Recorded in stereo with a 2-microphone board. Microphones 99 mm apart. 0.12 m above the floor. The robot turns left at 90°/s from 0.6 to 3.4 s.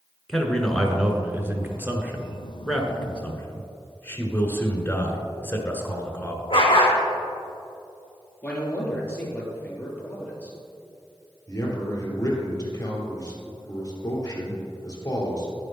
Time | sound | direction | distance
0.3 | a man speaking | 5° left (ahead or behind) | 1.3 m
6.5 | a dog barking | 55° left (ahead or behind) | 3.5 m
8.4 | a man speaking | 15° left (ahead or behind) | 3 m
11.5 | a man speaking | 30° left (ahead or behind) | 3 m